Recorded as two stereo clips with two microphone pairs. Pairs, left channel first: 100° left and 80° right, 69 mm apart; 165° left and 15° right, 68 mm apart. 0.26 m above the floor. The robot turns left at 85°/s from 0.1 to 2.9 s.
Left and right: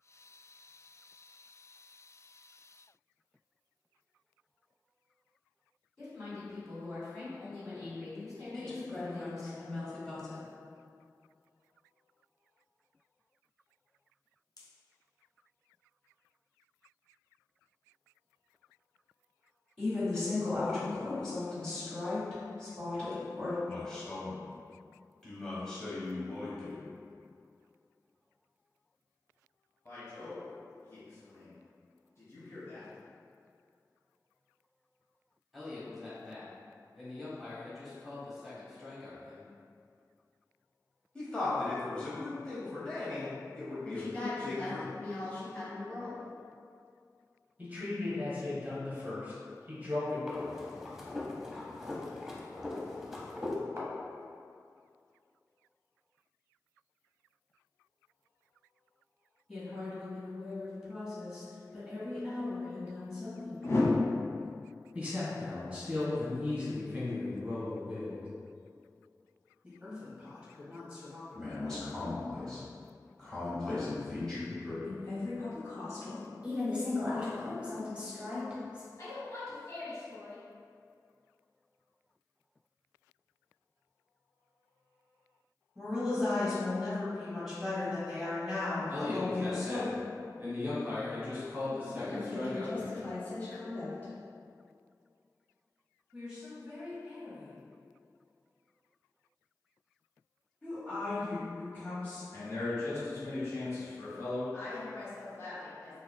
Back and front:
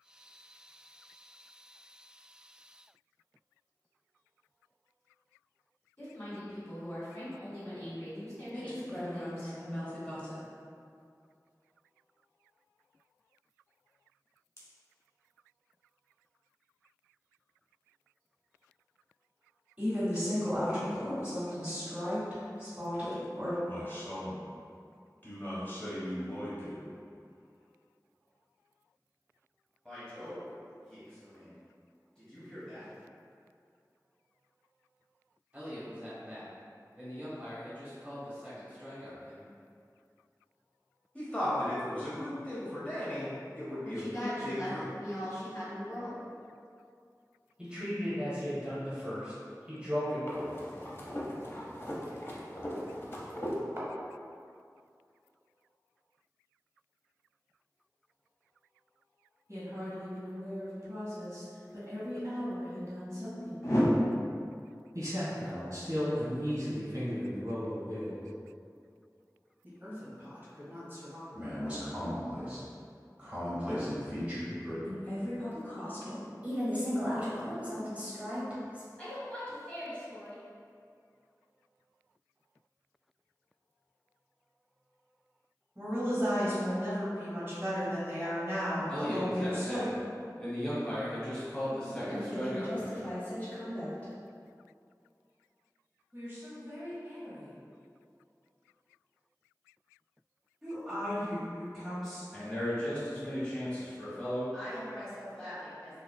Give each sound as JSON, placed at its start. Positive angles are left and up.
{"t": 6.0, "sound": "a woman speaking", "azimuth_deg": -170, "distance_m": 1.8}
{"t": 8.5, "sound": "a woman speaking", "azimuth_deg": 155, "distance_m": 0.9}
{"t": 14.6, "sound": "a pop", "azimuth_deg": 120, "distance_m": 0.9}
{"t": 19.8, "sound": "a woman speaking", "azimuth_deg": 40, "distance_m": 1.6}
{"t": 23.6, "sound": "a man speaking", "azimuth_deg": 165, "distance_m": 1.0}
{"t": 29.9, "sound": "a man speaking", "azimuth_deg": 85, "distance_m": 1.2}
{"t": 35.5, "sound": "a man speaking", "azimuth_deg": 15, "distance_m": 1.1}
{"t": 41.1, "sound": "a man speaking", "azimuth_deg": 140, "distance_m": 1.0}
{"t": 43.8, "sound": "a woman speaking", "azimuth_deg": 160, "distance_m": 1.5}
{"t": 47.6, "sound": "a man speaking", "azimuth_deg": -70, "distance_m": 1.0}
{"t": 50.3, "sound": "breathing", "azimuth_deg": -165, "distance_m": 0.5}
{"t": 53.8, "sound": "a thud", "azimuth_deg": -45, "distance_m": 0.7}
{"t": 59.5, "sound": "a woman speaking", "azimuth_deg": 10, "distance_m": 1.9}
{"t": 63.6, "sound": "a whoosh", "azimuth_deg": 140, "distance_m": 0.7}
{"t": 65.0, "sound": "a man speaking", "azimuth_deg": -10, "distance_m": 1.5}
{"t": 69.6, "sound": "a woman speaking", "azimuth_deg": -20, "distance_m": 1.3}
{"t": 71.3, "sound": "a man speaking", "azimuth_deg": 30, "distance_m": 1.5}
{"t": 74.8, "sound": "a woman speaking", "azimuth_deg": 115, "distance_m": 1.4}
{"t": 76.4, "sound": "a woman speaking", "azimuth_deg": -35, "distance_m": 1.2}
{"t": 79.0, "sound": "a woman speaking", "azimuth_deg": 95, "distance_m": 1.5}
{"t": 85.8, "sound": "a woman speaking", "azimuth_deg": 5, "distance_m": 1.7}
{"t": 88.9, "sound": "a man speaking", "azimuth_deg": -125, "distance_m": 1.4}
{"t": 91.9, "sound": "a woman speaking", "azimuth_deg": 125, "distance_m": 1.1}
{"t": 96.1, "sound": "a woman speaking", "azimuth_deg": -10, "distance_m": 1.6}
{"t": 100.6, "sound": "a woman speaking", "azimuth_deg": 75, "distance_m": 1.5}
{"t": 102.3, "sound": "a man speaking", "azimuth_deg": 95, "distance_m": 1.5}
{"t": 104.5, "sound": "a woman speaking", "azimuth_deg": 85, "distance_m": 1.3}